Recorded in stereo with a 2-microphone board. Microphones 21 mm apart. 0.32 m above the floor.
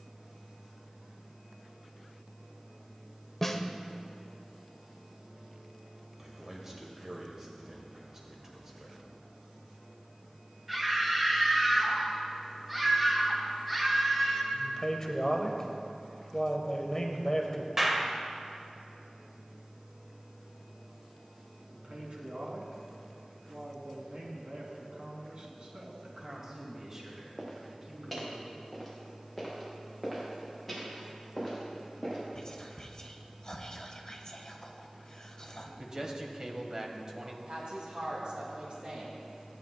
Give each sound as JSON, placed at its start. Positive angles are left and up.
{"t": 3.4, "sound": "a snare drum", "side_deg": 15, "distance_m": 0.8}
{"t": 6.2, "sound": "a man speaking", "side_deg": -20, "distance_m": 1.2}
{"t": 10.7, "sound": "a scream", "side_deg": -10, "distance_m": 1.9}
{"t": 14.5, "sound": "a man speaking", "side_deg": 25, "distance_m": 1.0}
{"t": 17.8, "sound": "a clap", "side_deg": -15, "distance_m": 1.0}
{"t": 21.6, "sound": "a man speaking", "side_deg": -65, "distance_m": 2.5}
{"t": 26.0, "sound": "a man speaking", "side_deg": -30, "distance_m": 1.9}
{"t": 27.4, "sound": "footsteps", "side_deg": 5, "distance_m": 2.5}
{"t": 32.3, "sound": "whispering", "side_deg": 35, "distance_m": 1.1}
{"t": 35.8, "sound": "a man speaking", "side_deg": -35, "distance_m": 1.2}
{"t": 37.5, "sound": "a woman speaking", "side_deg": -55, "distance_m": 2.0}